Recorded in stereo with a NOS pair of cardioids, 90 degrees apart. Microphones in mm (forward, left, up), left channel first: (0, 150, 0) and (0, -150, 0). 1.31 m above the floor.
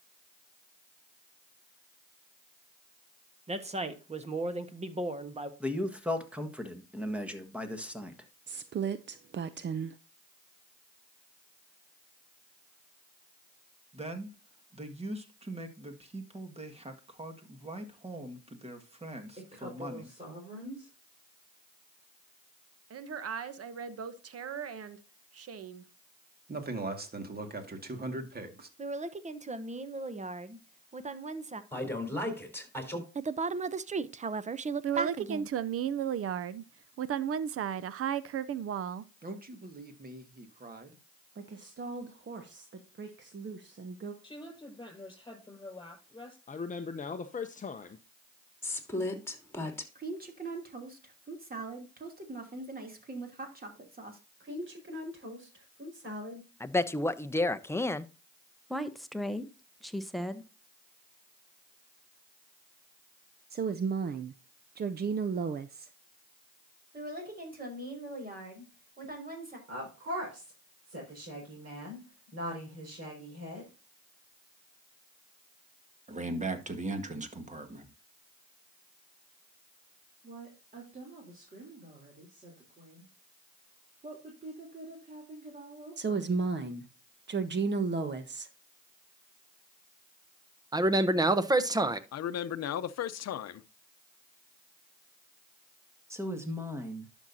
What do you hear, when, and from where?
3.5 s a man speaking: 20° right, 1.4 m
5.6 s a man speaking: 5° right, 1.5 m
8.5 s a woman speaking: 40° right, 0.5 m
13.9 s a man speaking: 20° right, 1.8 m
19.4 s a woman speaking: 20° right, 4.5 m
22.9 s a woman speaking: 50° right, 1.2 m
26.5 s a man speaking: 30° right, 2 m
28.8 s a woman speaking: 25° right, 1.1 m
31.7 s a man speaking: 5° left, 4 m
33.1 s a woman speaking: 25° right, 0.6 m
34.8 s a woman speaking: 50° right, 0.6 m
39.2 s a man speaking: 30° right, 1.8 m
41.4 s a woman speaking: 40° right, 1.4 m
44.2 s a woman speaking: 15° left, 6.5 m
46.5 s a man speaking: 25° left, 0.7 m
48.6 s a woman speaking: 10° left, 3 m
50.0 s a woman speaking: 30° right, 3 m
54.4 s a woman speaking: 40° right, 5.5 m
56.6 s a man speaking: 10° left, 0.7 m
58.7 s a woman speaking: straight ahead, 1.0 m
63.5 s a woman speaking: 35° right, 0.5 m
66.9 s a woman speaking: 30° right, 5 m
69.7 s a woman speaking: 50° right, 5 m
76.1 s a man speaking: 25° right, 1.8 m
80.2 s a woman speaking: 25° right, 3.5 m
86.0 s a woman speaking: 35° right, 1.4 m
90.7 s a man speaking: 15° right, 0.8 m
92.1 s a man speaking: 60° left, 0.8 m
96.1 s a woman speaking: 10° right, 1.8 m